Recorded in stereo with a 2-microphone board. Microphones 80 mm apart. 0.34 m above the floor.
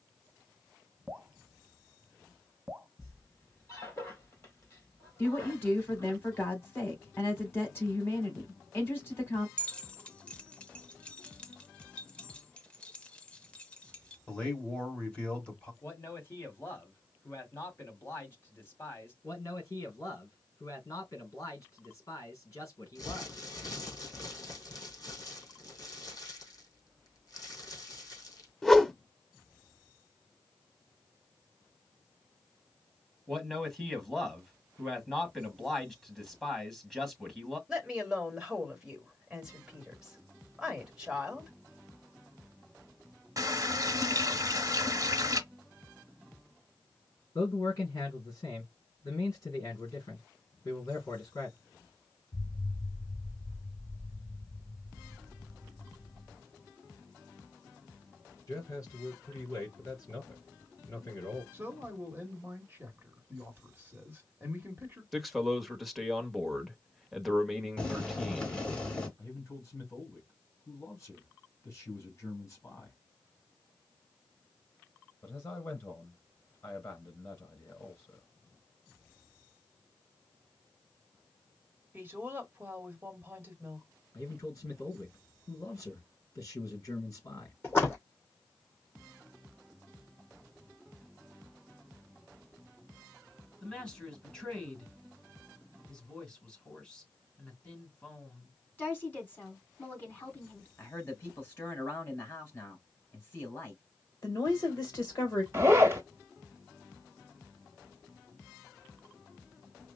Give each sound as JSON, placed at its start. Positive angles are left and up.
{"t": 1.1, "sound": "dripping", "side_deg": -20, "distance_m": 0.6}
{"t": 3.0, "sound": "a squeak", "side_deg": 35, "distance_m": 3.0}
{"t": 5.2, "sound": "a woman speaking", "side_deg": 25, "distance_m": 2.5}
{"t": 9.6, "sound": "keys jangling", "side_deg": 15, "distance_m": 0.6}
{"t": 14.3, "sound": "a man speaking", "side_deg": 15, "distance_m": 2.0}
{"t": 15.8, "sound": "a man speaking", "side_deg": 30, "distance_m": 1.7}
{"t": 19.2, "sound": "a man speaking", "side_deg": 40, "distance_m": 3.5}
{"t": 22.9, "sound": "crumpling", "side_deg": 45, "distance_m": 2.5}
{"t": 28.6, "sound": "a whoosh", "side_deg": 5, "distance_m": 0.7}
{"t": 33.3, "sound": "a man speaking", "side_deg": 5, "distance_m": 1.9}
{"t": 37.7, "sound": "a woman speaking", "side_deg": -10, "distance_m": 1.6}
{"t": 43.4, "sound": "a running tap", "side_deg": -45, "distance_m": 1.1}
{"t": 47.4, "sound": "a man speaking", "side_deg": 40, "distance_m": 3.5}
{"t": 52.3, "sound": "an explosion", "side_deg": 25, "distance_m": 1.4}
{"t": 58.5, "sound": "a man speaking", "side_deg": 40, "distance_m": 4.0}
{"t": 61.5, "sound": "a man speaking", "side_deg": -25, "distance_m": 1.7}
{"t": 65.1, "sound": "a man speaking", "side_deg": 0, "distance_m": 0.9}
{"t": 67.8, "sound": "boiling", "side_deg": 10, "distance_m": 2.0}
{"t": 69.2, "sound": "a man speaking", "side_deg": 40, "distance_m": 2.5}
{"t": 75.2, "sound": "a man speaking", "side_deg": 30, "distance_m": 4.0}
{"t": 81.9, "sound": "a woman speaking", "side_deg": -25, "distance_m": 1.4}
{"t": 84.1, "sound": "a man speaking", "side_deg": 40, "distance_m": 3.5}
{"t": 87.6, "sound": "a splash", "side_deg": 30, "distance_m": 2.5}
{"t": 93.6, "sound": "a man speaking", "side_deg": 15, "distance_m": 3.0}
{"t": 98.8, "sound": "a woman speaking", "side_deg": 25, "distance_m": 2.0}
{"t": 100.8, "sound": "a man speaking", "side_deg": 25, "distance_m": 2.5}
{"t": 104.2, "sound": "a woman speaking", "side_deg": 35, "distance_m": 1.4}
{"t": 105.5, "sound": "a zipper", "side_deg": -30, "distance_m": 1.1}